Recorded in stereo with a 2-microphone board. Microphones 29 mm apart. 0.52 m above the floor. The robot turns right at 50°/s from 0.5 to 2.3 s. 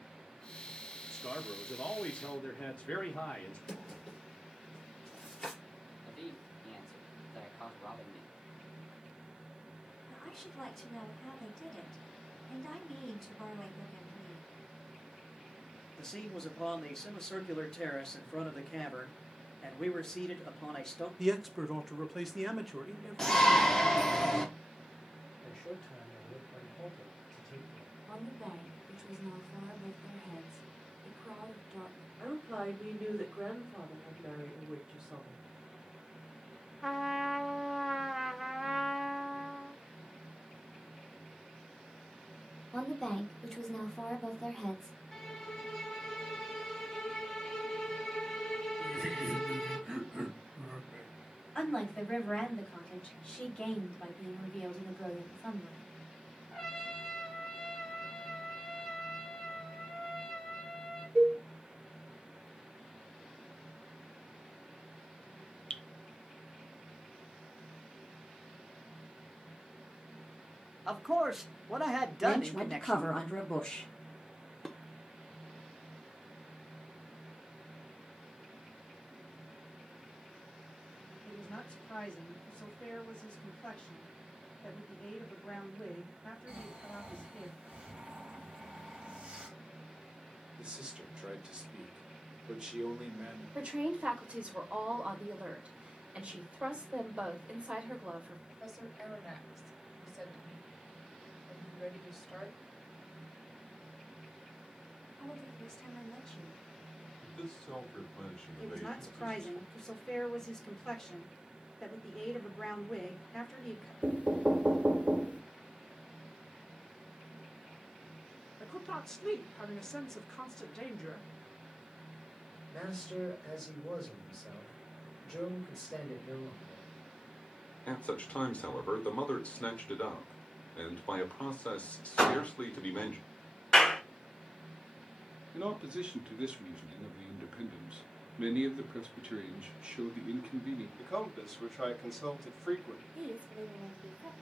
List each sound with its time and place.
1.1 s a man speaking: 15° left, 0.8 m; by 3.6 s 75° left, 0.8 m
3.7 s a drawer: 25° left (ahead or behind), 3.5 m
6.0 s a man speaking: 10° left (ahead or behind), 3 m
10.1 s a woman speaking: 10° left (ahead or behind), 4 m
16.0 s a man speaking: 20° left (ahead or behind), 1.1 m
21.2 s a man speaking: centre (ahead or behind), 0.8 m
23.2 s a shout: 15° left (ahead or behind), 0.8 m
25.4 s a man speaking: 20° left (ahead or behind), 1.3 m
28.1 s a woman speaking: 20° right (ahead or behind), 1.6 m
32.2 s a woman speaking: 15° right (ahead or behind), 1.6 m
36.8 s a trumpet: 5° right (ahead or behind), 0.6 m
42.7 s a woman speaking: 15° left (ahead or behind), 1.3 m
45.1 s a violin: 15° left (ahead or behind), 3 m
48.8 s laughter: 10° right (ahead or behind), 2.5 m
51.5 s a woman speaking: 30° left (ahead or behind), 4 m
56.5 s a trumpet: 5° left (ahead or behind), 3.5 m
61.1 s a cowbell: 35° right (ahead or behind), 1.6 m
65.7 s dripping: 25° left (ahead or behind), 0.6 m
70.9 s a man speaking: 10° right (ahead or behind), 0.8 m
72.2 s a woman speaking: 25° left (ahead or behind), 0.8 m
74.7 s dishes clattering: 10° left (ahead or behind), 0.7 m
81.2 s a woman speaking: 30° left (ahead or behind), 4 m
86.5 s snoring: 40° right (ahead or behind), 2.0 m
90.6 s a man speaking: 25° right (ahead or behind), 1.8 m
93.5 s a woman speaking: 40° right (ahead or behind), 1.8 m
98.5 s a woman speaking: 5° left (ahead or behind), 2.5 m
105.2 s a woman speaking: 20° left (ahead or behind), 3.5 m
107.2 s a man speaking: 25° left (ahead or behind), 3 m
108.6 s a woman speaking: 15° left (ahead or behind), 1.6 m
114.0 s knocking: 50° right (ahead or behind), 0.8 m
118.6 s a woman speaking: 20° left (ahead or behind), 0.8 m
122.7 s a man speaking: 5° left (ahead or behind), 2.5 m
127.9 s a man speaking: 50° left (ahead or behind), 1.2 m
132.2 s a door slam: 35° left (ahead or behind), 2.5 m
133.7 s a clap: 25° left (ahead or behind), 1.7 m
135.5 s a man speaking: 35° right (ahead or behind), 0.8 m
141.0 s a man speaking: 5° left (ahead or behind), 2.5 m
143.2 s a woman speaking: 40° right (ahead or behind), 1.0 m